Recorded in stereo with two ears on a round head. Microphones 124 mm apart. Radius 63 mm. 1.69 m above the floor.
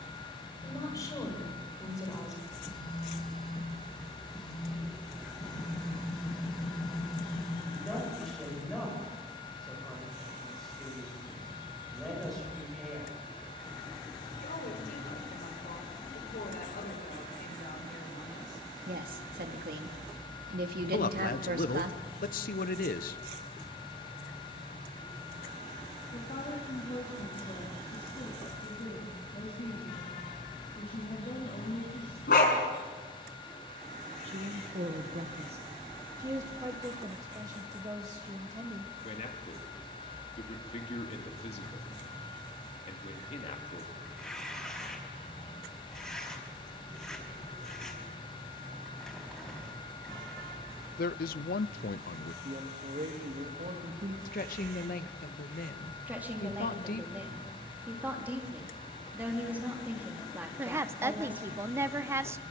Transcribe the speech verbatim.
Not sure, answered Ali. Not usually, no, said Arnold mysteriously. Let us prepare. He always did like him, I thought, before that other dog came down here among us. Yes, said the Queen. And if you didn't Pull up, have lads, first a little. Class... Let's see what it is. Your father compelled me, sir, to sit within, as usual, which he had done only to speak. Jean forward breathless. She used quite different expressions to those she intended. When active, it would figure in the physical, and when inactive, there is one point on which the exploration therefore continued. Stretching the length of the limb. Stretching the length of the limb. He thought deeply, though he was not thinking of Black Perhaps ugly people never have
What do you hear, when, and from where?
0.6 s a woman speaking: 25° left (ahead or behind), 7.5 m
2.5 s a phone buzzing: 5° left (ahead or behind), 2.5 m
7.6 s a woman speaking: 5° left (ahead or behind), 9 m
14.4 s a woman speaking: 80° left, 6.5 m
18.9 s a woman speaking: 80° right, 2.5 m
20.9 s a man speaking: 70° left (ahead or behind), 0.9 m
26.1 s a woman speaking: 45° left (ahead or behind), 4 m
32.3 s a dog barking: 80° left, 6 m
34.2 s a woman speaking: 50° right (ahead or behind), 1.6 m
36.2 s a woman speaking: 25° right (ahead or behind), 1.4 m
39.0 s a man speaking: 45° left (ahead or behind), 3 m
44.0 s tearing paper: 5° left (ahead or behind), 5 m
51.0 s a man speaking: 80° left, 0.6 m
52.4 s a man speaking: 60° right (ahead or behind), 2.5 m
54.2 s a woman speaking: 70° left (ahead or behind), 1.5 m
56.1 s a woman speaking: 15° right (ahead or behind), 4 m
60.6 s a woman speaking: 20° right (ahead or behind), 0.8 m